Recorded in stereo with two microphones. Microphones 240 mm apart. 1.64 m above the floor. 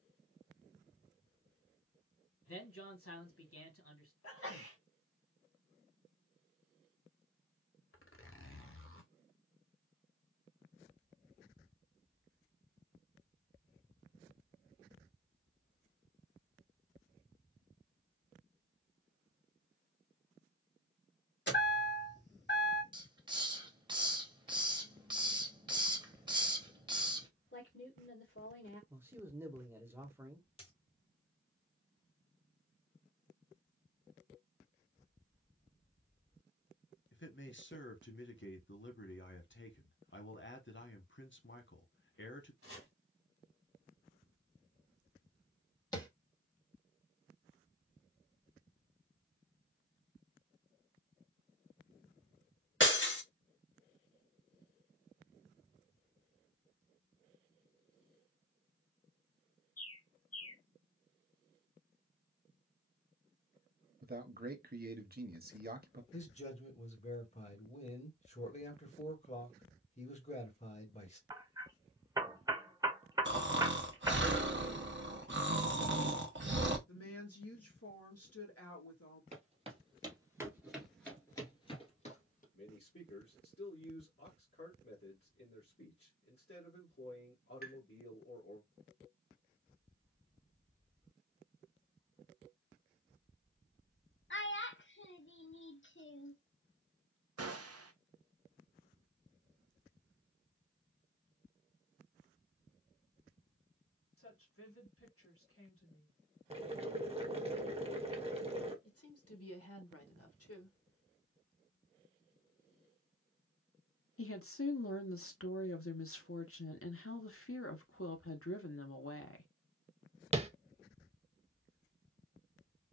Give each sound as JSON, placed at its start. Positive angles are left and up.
{"t": 2.5, "sound": "a man speaking", "side_deg": 75, "distance_m": 1.4}
{"t": 4.2, "sound": "a sneeze", "side_deg": 80, "distance_m": 1.6}
{"t": 7.9, "sound": "a zipper", "side_deg": 60, "distance_m": 0.9}
{"t": 21.5, "sound": "a chime", "side_deg": 50, "distance_m": 1.6}
{"t": 22.9, "sound": "a hiss", "side_deg": -20, "distance_m": 0.8}
{"t": 27.5, "sound": "a woman speaking", "side_deg": 55, "distance_m": 2.0}
{"t": 28.9, "sound": "a man speaking", "side_deg": -10, "distance_m": 1.1}
{"t": 30.6, "sound": "a dropped coin", "side_deg": 25, "distance_m": 1.5}
{"t": 37.1, "sound": "a man speaking", "side_deg": 50, "distance_m": 1.0}
{"t": 42.6, "sound": "chopping", "side_deg": 65, "distance_m": 1.5}
{"t": 45.9, "sound": "tapping", "side_deg": 15, "distance_m": 1.2}
{"t": 52.8, "sound": "breaking glass", "side_deg": 55, "distance_m": 1.8}
{"t": 59.8, "sound": "a bird", "side_deg": 75, "distance_m": 0.6}
{"t": 64.0, "sound": "a man speaking", "side_deg": -40, "distance_m": 1.0}
{"t": 66.1, "sound": "a man speaking", "side_deg": 30, "distance_m": 1.4}
{"t": 71.3, "sound": "hammering", "side_deg": -15, "distance_m": 0.6}
{"t": 73.2, "sound": "snoring", "side_deg": -50, "distance_m": 0.9}
{"t": 76.9, "sound": "a woman speaking", "side_deg": 80, "distance_m": 2.5}
{"t": 79.3, "sound": "footsteps", "side_deg": -30, "distance_m": 2.0}
{"t": 82.5, "sound": "a man speaking", "side_deg": 55, "distance_m": 1.9}
{"t": 87.6, "sound": "tapping", "side_deg": 45, "distance_m": 3.0}
{"t": 94.3, "sound": "a child speaking", "side_deg": 55, "distance_m": 0.6}
{"t": 97.4, "sound": "a gunshot", "side_deg": -80, "distance_m": 0.6}
{"t": 104.2, "sound": "a woman speaking", "side_deg": 70, "distance_m": 2.0}
{"t": 106.5, "sound": "boiling", "side_deg": -25, "distance_m": 0.8}
{"t": 108.8, "sound": "a woman speaking", "side_deg": 75, "distance_m": 1.3}
{"t": 114.2, "sound": "a woman speaking", "side_deg": 65, "distance_m": 0.8}
{"t": 120.3, "sound": "tapping", "side_deg": -25, "distance_m": 0.6}